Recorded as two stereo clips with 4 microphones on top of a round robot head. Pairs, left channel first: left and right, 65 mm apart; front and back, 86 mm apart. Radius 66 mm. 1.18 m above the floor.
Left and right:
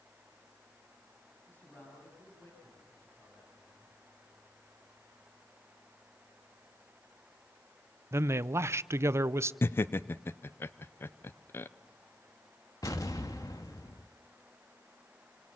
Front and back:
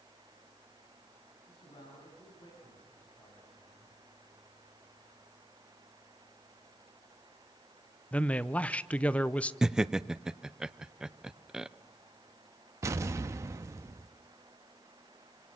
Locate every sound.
1.5 s a man speaking: 30° left, 10 m; by 3.9 s 45° left, 8.5 m
8.1 s a man speaking: 70° right, 0.6 m
9.6 s laughter: 105° left, 0.6 m
12.8 s an explosion: 140° left, 0.6 m